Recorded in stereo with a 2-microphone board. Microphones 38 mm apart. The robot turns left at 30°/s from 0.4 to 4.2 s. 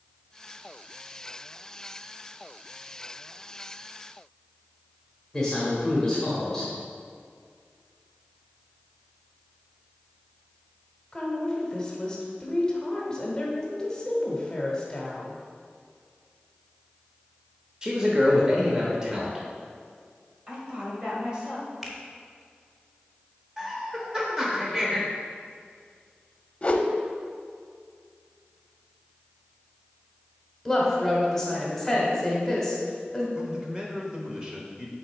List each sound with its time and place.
5.3 s a man speaking: 15° left (ahead or behind), 1.3 m
11.1 s a woman speaking: 25° left (ahead or behind), 1.3 m
17.8 s a man speaking: 15° right (ahead or behind), 0.9 m
20.5 s a woman speaking: 15° right (ahead or behind), 2 m
21.8 s a finger snap: 5° right (ahead or behind), 1.0 m
23.6 s laughter: 10° right (ahead or behind), 0.8 m
26.6 s a whoosh: 30° left (ahead or behind), 0.5 m
30.6 s a woman speaking: 10° left (ahead or behind), 1.5 m
33.4 s a man speaking: 20° right (ahead or behind), 0.8 m